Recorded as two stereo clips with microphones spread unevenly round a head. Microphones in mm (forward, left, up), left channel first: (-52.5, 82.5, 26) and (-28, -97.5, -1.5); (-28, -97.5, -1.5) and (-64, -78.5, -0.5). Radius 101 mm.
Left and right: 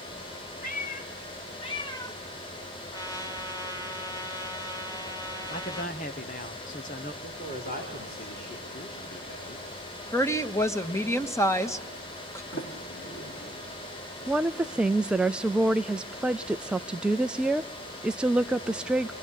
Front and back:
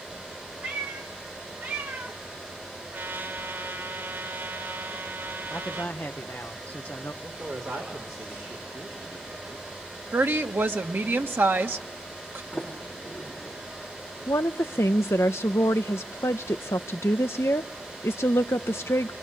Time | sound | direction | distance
0.6 | a cat meowing | 130° left | 2.5 m
2.9 | a trumpet | 165° left | 5.5 m
5.5 | a man speaking | 45° left | 1.2 m
7.2 | a woman speaking | 130° left | 4.5 m
10.1 | a woman speaking | 170° left | 1.7 m
12.5 | a sliding door | 60° left | 5 m
14.3 | a woman speaking | 5° left | 0.5 m